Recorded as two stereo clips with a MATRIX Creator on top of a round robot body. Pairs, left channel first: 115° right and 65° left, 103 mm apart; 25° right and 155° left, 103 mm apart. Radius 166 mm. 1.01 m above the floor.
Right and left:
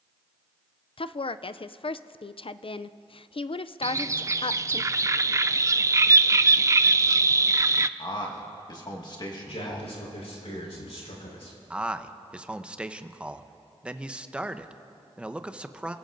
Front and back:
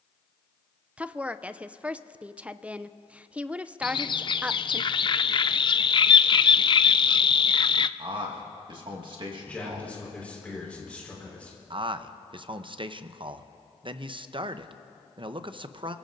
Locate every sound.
1.0 s a woman speaking: 125° right, 0.5 m
3.8 s a bird: 10° left, 0.5 m
8.0 s a man speaking: 160° right, 1.9 m
9.3 s a man speaking: 100° right, 4.5 m
11.7 s a man speaking: 145° left, 0.8 m